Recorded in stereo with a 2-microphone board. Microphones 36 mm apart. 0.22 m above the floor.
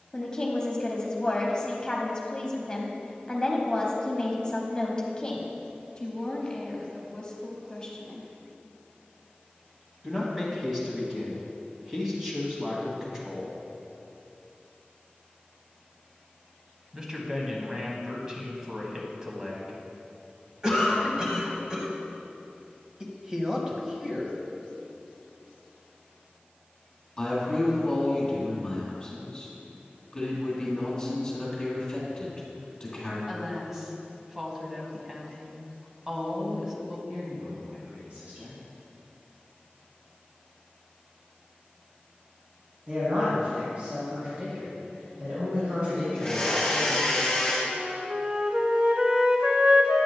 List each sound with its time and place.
0.1 s a woman speaking: 20° left (ahead or behind), 1.0 m
6.0 s a woman speaking: 20° left (ahead or behind), 1.0 m
10.0 s a man speaking: 15° right (ahead or behind), 1.5 m
16.9 s a man speaking: 20° right (ahead or behind), 1.1 m
20.6 s a cough: 15° right (ahead or behind), 1.3 m
23.0 s a man speaking: 20° right (ahead or behind), 0.9 m
27.2 s a man speaking: 20° left (ahead or behind), 2.5 m
33.3 s a woman speaking: 15° right (ahead or behind), 1.1 m
37.1 s a woman speaking: 45° right (ahead or behind), 2.5 m
42.9 s a man speaking: 50° right (ahead or behind), 2 m
46.1 s a blender: 15° left (ahead or behind), 2.5 m
47.7 s a flute: 35° right (ahead or behind), 0.6 m